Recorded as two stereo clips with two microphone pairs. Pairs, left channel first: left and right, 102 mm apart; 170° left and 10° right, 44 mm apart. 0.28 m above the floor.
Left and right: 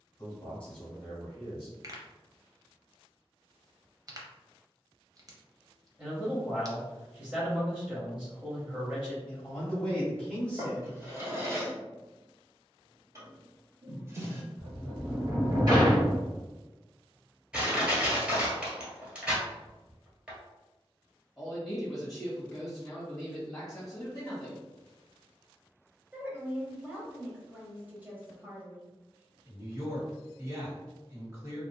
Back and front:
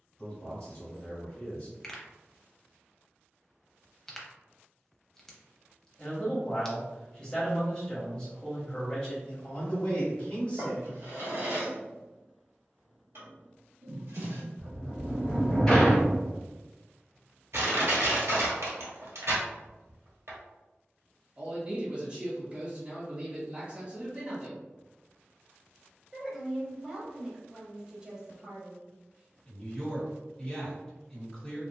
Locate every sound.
0.2 s a man speaking: 125° left, 1.2 m; by 1.7 s 150° right, 1.3 m
1.8 s a pop: 115° right, 0.6 m
6.0 s a man speaking: 140° right, 0.9 m
9.3 s a man speaking: 155° left, 1.0 m
10.6 s a drawer: 30° right, 1.3 m
14.6 s a sliding door: 120° right, 1.5 m
17.5 s crushing: 10° right, 1.3 m
21.4 s a man speaking: 5° left, 1.4 m
26.1 s a woman speaking: 45° right, 0.9 m
29.4 s a man speaking: 115° right, 1.6 m